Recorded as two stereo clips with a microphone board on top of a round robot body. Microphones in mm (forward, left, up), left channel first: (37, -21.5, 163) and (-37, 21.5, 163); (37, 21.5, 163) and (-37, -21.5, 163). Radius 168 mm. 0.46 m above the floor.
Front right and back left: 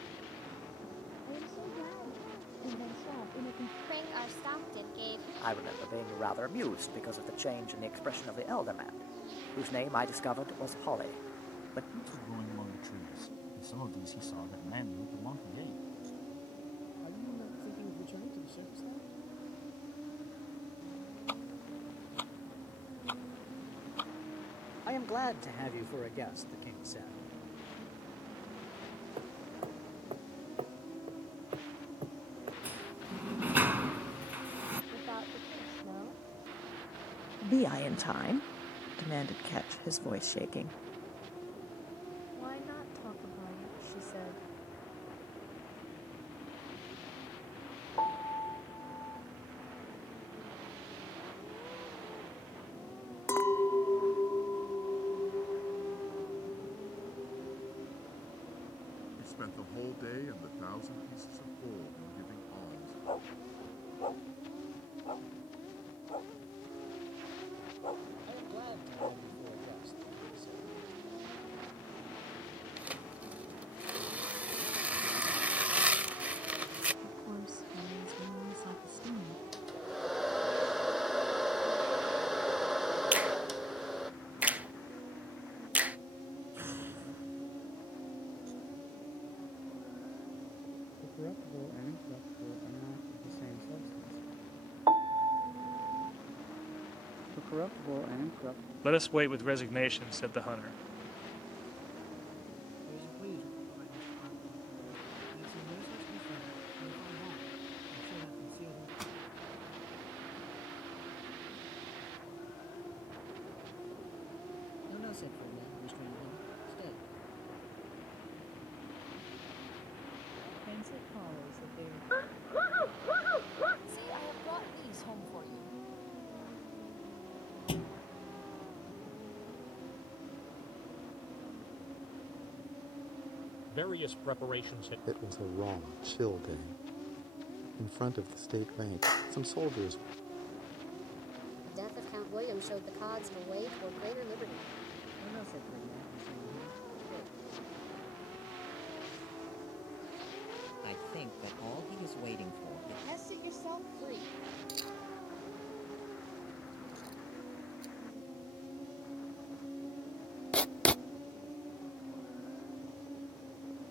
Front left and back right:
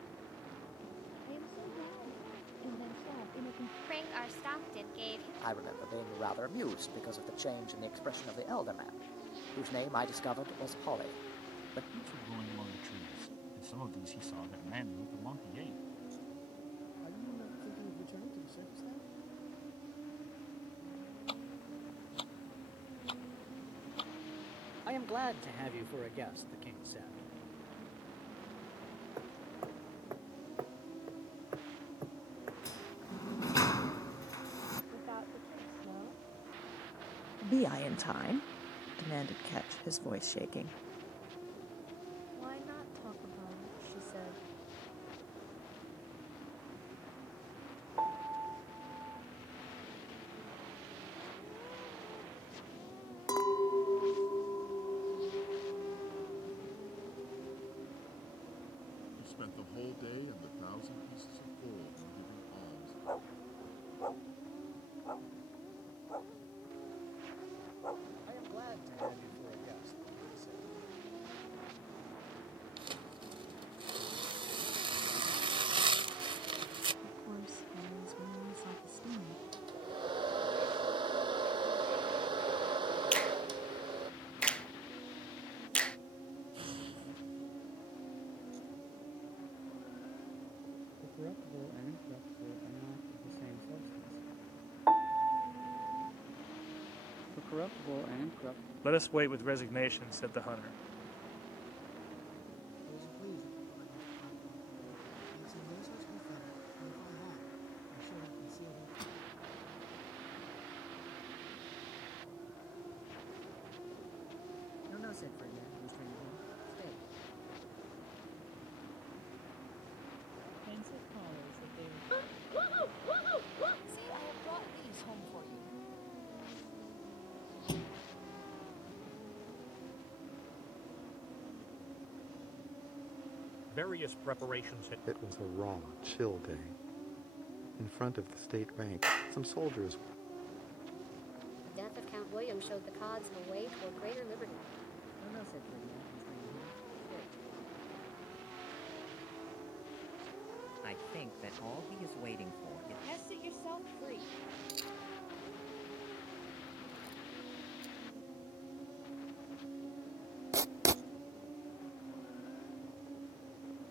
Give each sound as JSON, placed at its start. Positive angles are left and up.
{"t": 1.2, "sound": "a woman speaking", "azimuth_deg": 15}
{"t": 3.9, "sound": "a woman speaking", "azimuth_deg": 130}
{"t": 5.4, "sound": "a man speaking", "azimuth_deg": 20}
{"t": 11.9, "sound": "a man speaking", "azimuth_deg": -70}
{"t": 17.0, "sound": "a man speaking", "azimuth_deg": -10}
{"t": 21.3, "sound": "ticking", "azimuth_deg": 35}
{"t": 24.9, "sound": "a man speaking", "azimuth_deg": -85}
{"t": 29.2, "sound": "hammering", "azimuth_deg": 160}
{"t": 32.6, "sound": "a sliding door", "azimuth_deg": 80}
{"t": 34.9, "sound": "a woman speaking", "azimuth_deg": -165}
{"t": 37.4, "sound": "a woman speaking", "azimuth_deg": 0}
{"t": 42.4, "sound": "a woman speaking", "azimuth_deg": -90}
{"t": 48.0, "sound": "a piano", "azimuth_deg": -85}
{"t": 53.3, "sound": "a clink", "azimuth_deg": 15}
{"t": 59.2, "sound": "a man speaking", "azimuth_deg": 25}
{"t": 63.0, "sound": "a dog barking", "azimuth_deg": -30}
{"t": 68.3, "sound": "a man speaking", "azimuth_deg": 155}
{"t": 72.8, "sound": "tearing paper", "azimuth_deg": -135}
{"t": 77.0, "sound": "a woman speaking", "azimuth_deg": 180}
{"t": 79.5, "sound": "a hair dryer", "azimuth_deg": -125}
{"t": 83.1, "sound": "a finger snap", "azimuth_deg": 95}
{"t": 86.5, "sound": "an explosion", "azimuth_deg": -145}
{"t": 91.0, "sound": "a man speaking", "azimuth_deg": -90}
{"t": 94.9, "sound": "a piano", "azimuth_deg": 135}
{"t": 97.4, "sound": "a man speaking", "azimuth_deg": 105}
{"t": 98.8, "sound": "a man speaking", "azimuth_deg": 50}
{"t": 102.9, "sound": "a man speaking", "azimuth_deg": 80}
{"t": 109.0, "sound": "a pop", "azimuth_deg": 60}
{"t": 114.9, "sound": "a man speaking", "azimuth_deg": -30}
{"t": 120.7, "sound": "a woman speaking", "azimuth_deg": -150}
{"t": 122.1, "sound": "a scream", "azimuth_deg": 35}
{"t": 123.9, "sound": "a woman speaking", "azimuth_deg": 5}
{"t": 127.7, "sound": "a thud", "azimuth_deg": -10}
{"t": 133.7, "sound": "a man speaking", "azimuth_deg": -30}
{"t": 135.1, "sound": "a man speaking", "azimuth_deg": 135}
{"t": 139.0, "sound": "a clap", "azimuth_deg": -70}
{"t": 141.7, "sound": "a woman speaking", "azimuth_deg": 100}
{"t": 145.2, "sound": "a man speaking", "azimuth_deg": 90}
{"t": 150.8, "sound": "a man speaking", "azimuth_deg": -40}
{"t": 153.1, "sound": "a woman speaking", "azimuth_deg": 95}
{"t": 154.7, "sound": "a camera shutter", "azimuth_deg": -175}
{"t": 160.5, "sound": "writing", "azimuth_deg": -105}